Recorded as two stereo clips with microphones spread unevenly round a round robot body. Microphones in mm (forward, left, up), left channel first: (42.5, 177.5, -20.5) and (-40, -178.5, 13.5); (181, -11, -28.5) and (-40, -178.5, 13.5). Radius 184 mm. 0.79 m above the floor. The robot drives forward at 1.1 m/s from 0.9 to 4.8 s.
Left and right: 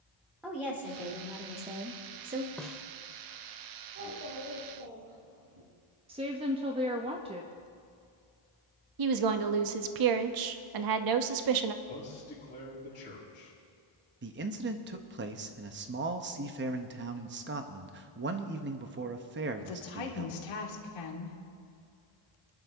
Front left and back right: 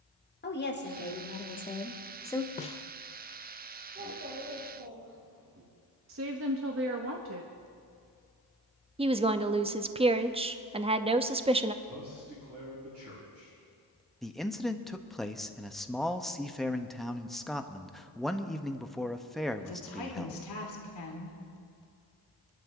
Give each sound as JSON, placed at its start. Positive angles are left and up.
{"t": 0.4, "sound": "a woman speaking", "azimuth_deg": -15, "distance_m": 2.5}
{"t": 2.6, "sound": "a snare drum", "azimuth_deg": -15, "distance_m": 0.5}
{"t": 4.0, "sound": "a child speaking", "azimuth_deg": -85, "distance_m": 4.0}
{"t": 6.1, "sound": "a woman speaking", "azimuth_deg": 180, "distance_m": 0.7}
{"t": 9.0, "sound": "a woman speaking", "azimuth_deg": -65, "distance_m": 0.8}
{"t": 11.8, "sound": "a man speaking", "azimuth_deg": 150, "distance_m": 4.0}
{"t": 14.2, "sound": "a man speaking", "azimuth_deg": -45, "distance_m": 0.8}
{"t": 19.6, "sound": "a woman speaking", "azimuth_deg": 70, "distance_m": 2.0}